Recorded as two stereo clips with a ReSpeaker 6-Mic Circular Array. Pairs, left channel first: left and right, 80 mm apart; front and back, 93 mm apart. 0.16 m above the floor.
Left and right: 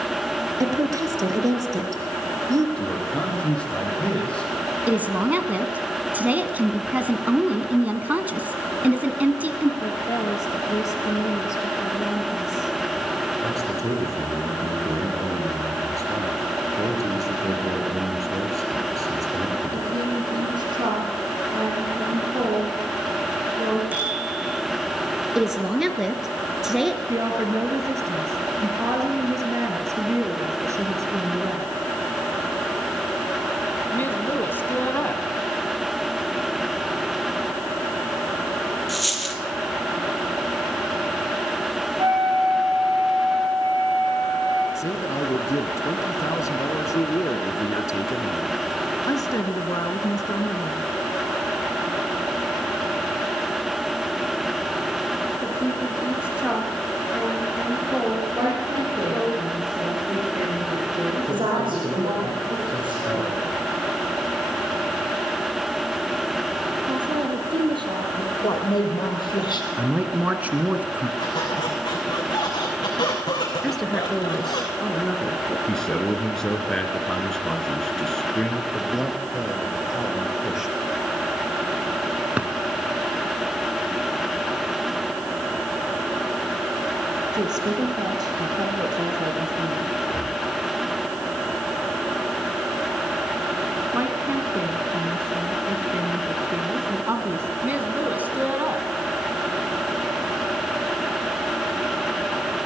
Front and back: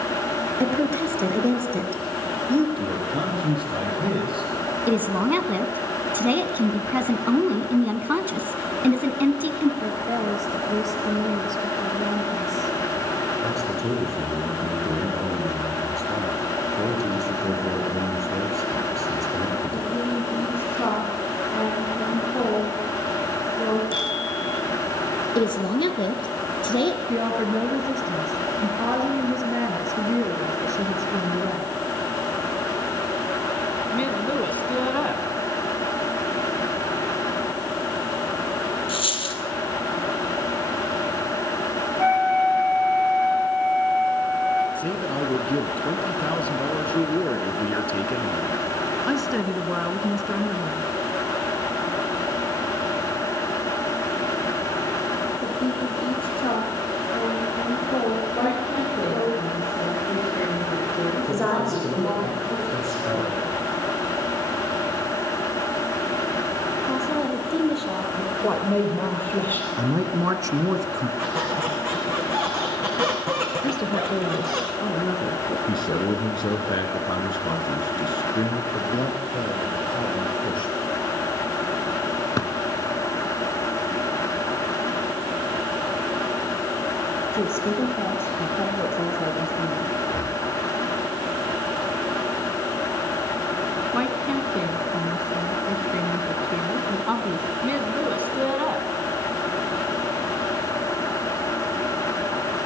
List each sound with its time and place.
0.6 s a woman speaking: 120° right, 2.5 m
2.8 s a man speaking: 165° left, 6.5 m
4.9 s a woman speaking: 135° right, 1.4 m
9.8 s a woman speaking: 135° left, 3.5 m
13.4 s a man speaking: 130° right, 5.5 m
19.7 s a woman speaking: 65° right, 9 m
23.9 s a bicycle bell: 20° right, 8.5 m
25.4 s a woman speaking: 5° right, 2 m
27.1 s a woman speaking: 135° right, 2.5 m
33.9 s a woman speaking: 55° left, 1.4 m
38.9 s a dropped coin: straight ahead, 2 m
42.0 s a flute: 105° right, 5.5 m
44.8 s a man speaking: 70° left, 1.7 m
49.1 s a woman speaking: 95° left, 1.6 m
55.4 s a woman speaking: 15° right, 7.5 m
58.4 s a woman speaking: 45° right, 8 m
61.3 s a woman speaking: 85° right, 10 m
66.9 s a woman speaking: 90° right, 3.5 m
68.2 s a woman speaking: 70° left, 4.5 m
69.8 s a man speaking: 155° right, 1.8 m
71.2 s a squeak: 120° left, 4.5 m
73.6 s a woman speaking: 5° left, 2 m
75.7 s a man speaking: 10° left, 2 m
78.7 s a man speaking: 5° right, 4 m
82.4 s a drawer: 25° right, 0.8 m
87.3 s a woman speaking: 60° right, 4 m
90.0 s breathing: 40° left, 5 m
93.9 s a woman speaking: 115° right, 1.4 m
97.6 s a woman speaking: 135° right, 1.5 m